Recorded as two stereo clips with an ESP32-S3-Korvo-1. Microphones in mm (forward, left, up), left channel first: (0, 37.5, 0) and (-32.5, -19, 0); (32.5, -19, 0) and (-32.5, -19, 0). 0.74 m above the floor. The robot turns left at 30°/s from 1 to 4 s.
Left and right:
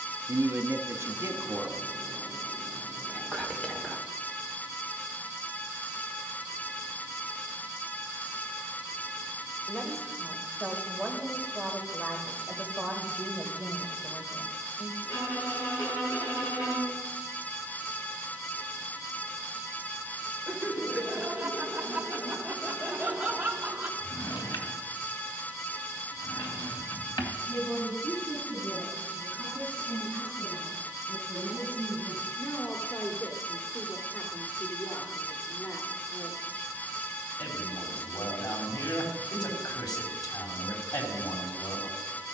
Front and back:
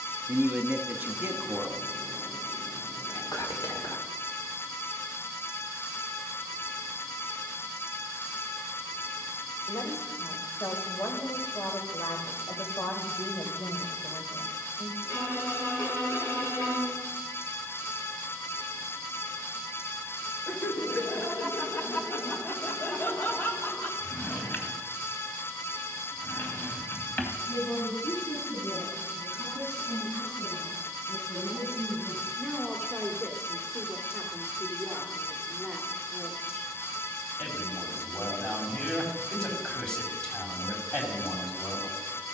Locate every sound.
0.3 s a man speaking: 130° right, 1.4 m; by 1.8 s 155° right, 1.4 m
3.1 s whispering: 5° right, 2 m; by 4.1 s 30° right, 2 m
9.7 s a woman speaking: 25° right, 2.5 m
15.0 s a violin: 35° left, 6.5 m
20.5 s laughter: 55° right, 2.0 m
24.0 s a drawer: 65° left, 2 m
27.4 s a woman speaking: 20° right, 9 m
32.4 s a woman speaking: 100° left, 1.6 m
37.4 s a man speaking: 75° left, 4 m